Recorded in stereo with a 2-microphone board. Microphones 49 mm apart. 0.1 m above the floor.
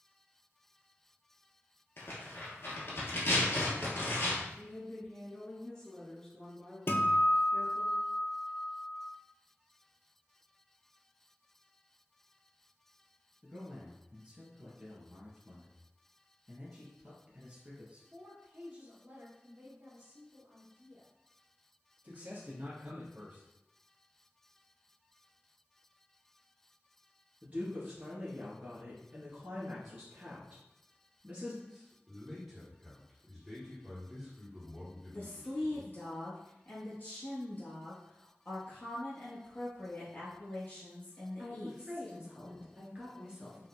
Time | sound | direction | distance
2.0 | tearing paper | 55° left (ahead or behind) | 1.3 m
4.6 | a woman speaking | 15° left (ahead or behind) | 1.1 m
6.9 | a guitar | 50° left (ahead or behind) | 0.5 m
13.4 | a man speaking | 25° right (ahead or behind) | 1.9 m
18.1 | a woman speaking | 45° right (ahead or behind) | 1.6 m
22.0 | a man speaking | 40° right (ahead or behind) | 1.8 m
27.4 | a woman speaking | 30° right (ahead or behind) | 1.5 m
31.6 | a man speaking | centre (ahead or behind) | 1.8 m
35.1 | a woman speaking | 40° left (ahead or behind) | 1.8 m
41.4 | a woman speaking | 25° right (ahead or behind) | 1.4 m